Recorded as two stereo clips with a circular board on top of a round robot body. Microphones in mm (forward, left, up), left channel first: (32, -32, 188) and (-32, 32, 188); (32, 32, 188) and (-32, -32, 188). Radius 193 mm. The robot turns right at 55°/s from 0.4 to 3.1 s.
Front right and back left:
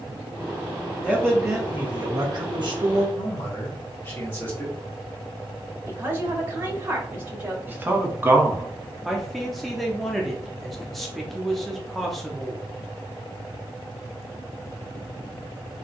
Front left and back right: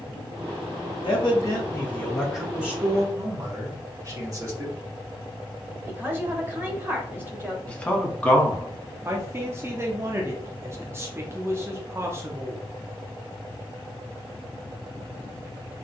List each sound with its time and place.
1.0 s a man speaking: 60° left, 1.6 m; by 3.0 s 170° left, 1.6 m
3.1 s a man speaking: 100° right, 1.4 m
5.9 s a woman speaking: straight behind, 1.5 m
7.7 s a man speaking: 105° left, 1.2 m
9.1 s a man speaking: 130° right, 0.8 m